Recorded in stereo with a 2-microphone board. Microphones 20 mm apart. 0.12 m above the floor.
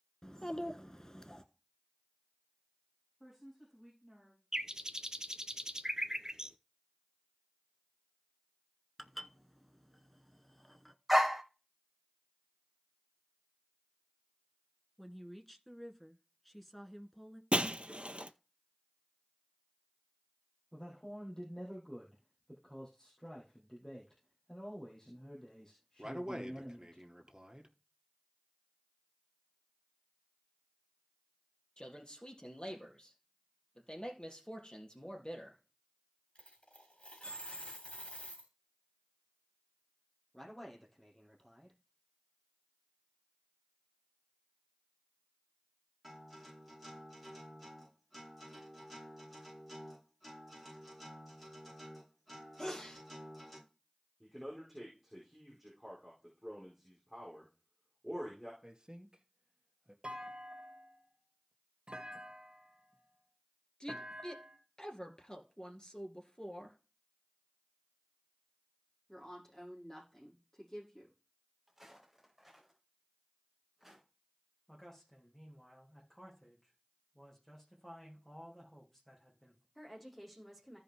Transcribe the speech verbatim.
Aduh. Persons with weak nerves. When he reached the river, she saw him pulling. Well, that horn did never good, but caused strife and debate, and always in her days. Right away, the Canadian replied. Children sweeten labors, but they make misfortunes more bitter. Right away, the Canadian replied. He can undertake to heave Jakark off the throne and seize power, or he ha- I think... I... Did it ever pelt one so before? Your aunt owned nothing to give you. Augustine, meanwhile, at Carthage, was justifying all the hopes that had been... Her education was commended.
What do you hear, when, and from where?
0.2 s a child speaking: 30° left (ahead or behind), 0.8 m
3.2 s a woman speaking: 10° left (ahead or behind), 6 m
4.5 s a bird: 35° right (ahead or behind), 0.7 m
9.0 s dishes clattering: 5° left (ahead or behind), 0.8 m
11.1 s a dog barking: 5° right (ahead or behind), 1.2 m
15.0 s a woman speaking: 5° left (ahead or behind), 1.1 m
17.5 s breaking glass: 65° right (ahead or behind), 0.7 m
20.7 s a man speaking: 20° left (ahead or behind), 3.5 m
26.0 s a man speaking: 35° right (ahead or behind), 2.5 m
31.8 s a man speaking: 45° left (ahead or behind), 3.5 m
36.4 s a dropped coin: 70° left (ahead or behind), 3 m
40.3 s a man speaking: 20° left (ahead or behind), 4 m
46.0 s a guitar: 5° left (ahead or behind), 8 m
52.6 s a sneeze: 30° left (ahead or behind), 3.5 m
54.2 s a man speaking: 10° right (ahead or behind), 5 m
58.6 s a man speaking: 35° right (ahead or behind), 2.0 m
60.0 s a clunk: 50° right (ahead or behind), 2.5 m
63.8 s a woman speaking: 40° left (ahead or behind), 1.8 m
69.1 s a woman speaking: 20° left (ahead or behind), 5.5 m
71.7 s footsteps: 10° right (ahead or behind), 4.5 m
74.7 s a man speaking: 15° left (ahead or behind), 6 m
79.8 s a woman speaking: centre (ahead or behind), 7.5 m